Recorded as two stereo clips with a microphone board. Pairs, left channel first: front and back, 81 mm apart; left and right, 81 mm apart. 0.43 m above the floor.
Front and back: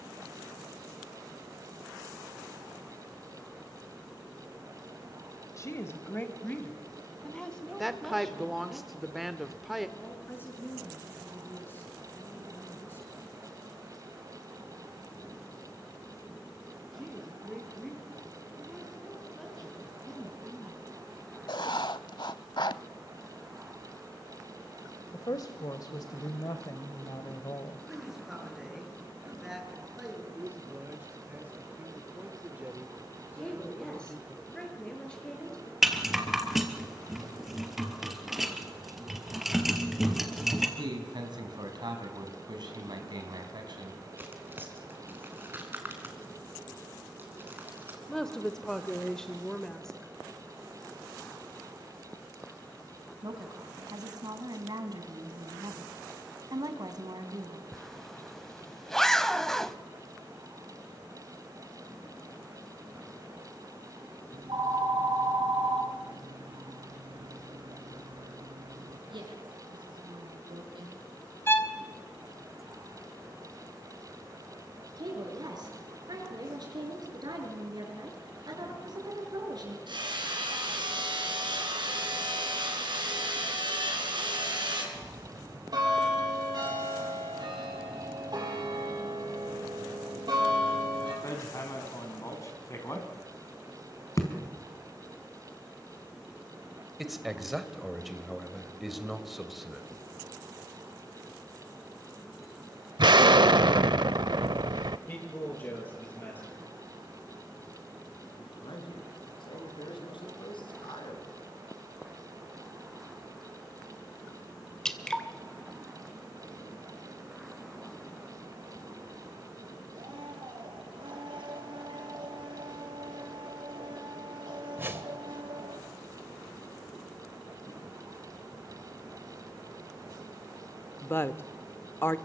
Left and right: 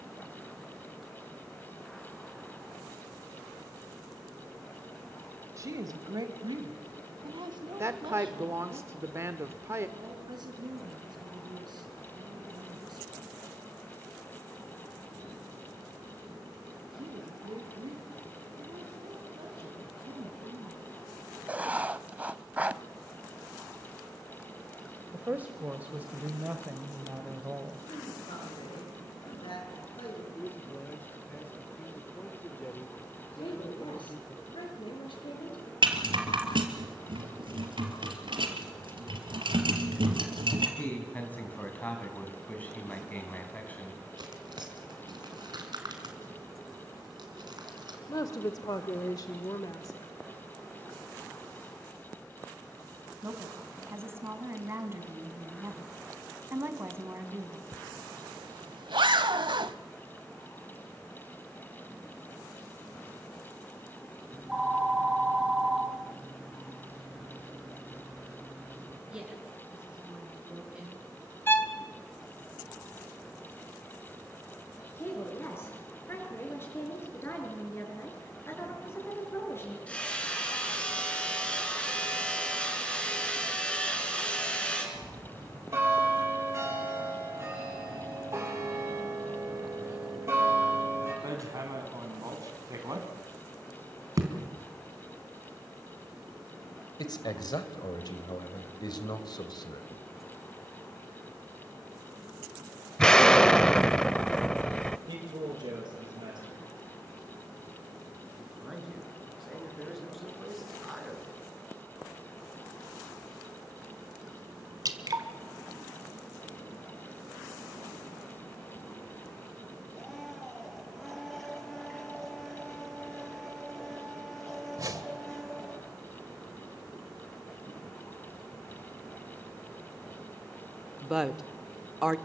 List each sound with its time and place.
5.6 s a woman speaking: 45° right, 1.9 m; by 8.8 s 90° right, 4.5 m
7.8 s a woman speaking: 95° right, 1.0 m
10.0 s a woman speaking: 65° right, 5.5 m
16.9 s a woman speaking: 80° right, 5 m
21.5 s writing: 20° right, 0.8 m
25.1 s a woman speaking: 25° right, 1.5 m
27.9 s a man speaking: 95° left, 8.5 m
30.3 s a man speaking: 135° left, 1.6 m
33.4 s a woman speaking: 80° left, 6.5 m
35.8 s a rattle: 90° right, 3 m
40.8 s a man speaking: 160° left, 4 m
44.2 s tearing paper: 115° right, 3.5 m
48.1 s a woman speaking: 80° left, 1.1 m
53.2 s a woman speaking: 150° right, 3 m
57.7 s a zipper: 85° right, 1.0 m
64.3 s a phone ringing: 175° right, 4 m
69.1 s a woman speaking: 170° right, 6 m
71.5 s a violin: 45° left, 1.5 m
75.0 s a woman speaking: 150° left, 7 m
79.9 s hammering: 165° left, 5.5 m
84.9 s a bell: 145° right, 7.5 m
91.2 s hammering: 45° right, 3.5 m
97.0 s a man speaking: 95° left, 2.5 m
103.0 s an explosion: 170° left, 0.7 m
105.1 s a man speaking: 60° right, 7.5 m
108.4 s a man speaking: straight ahead, 6 m
114.8 s dripping: 80° right, 2.0 m
120.0 s a blender: straight behind, 3.5 m
124.8 s a whoosh: 125° right, 1.5 m
131.0 s a woman speaking: 15° right, 0.9 m